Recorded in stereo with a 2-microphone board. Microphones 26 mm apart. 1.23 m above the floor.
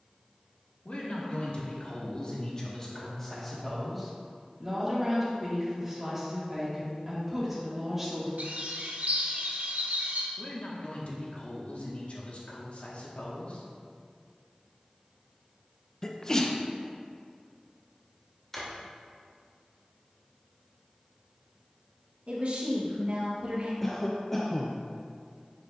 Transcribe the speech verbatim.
We're not going to pick holes in each other's coats, I suppose? Lard a round of beef with slices of bacon and put in a large saucepan. We're not going to pick holes in each other's coats, I suppose? It was she who now put her hand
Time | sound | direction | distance
0.8 | a man speaking | 55° left (ahead or behind) | 2 m
4.6 | a woman speaking | 10° right (ahead or behind) | 2.5 m
8.4 | a bird | 70° right (ahead or behind) | 1.0 m
10.4 | a man speaking | 55° left (ahead or behind) | 1.7 m
16.0 | a sneeze | 25° left (ahead or behind) | 0.8 m
18.5 | a drawer | 10° left (ahead or behind) | 1.5 m
22.3 | a woman speaking | 50° right (ahead or behind) | 1.4 m
23.8 | a cough | 10° left (ahead or behind) | 0.6 m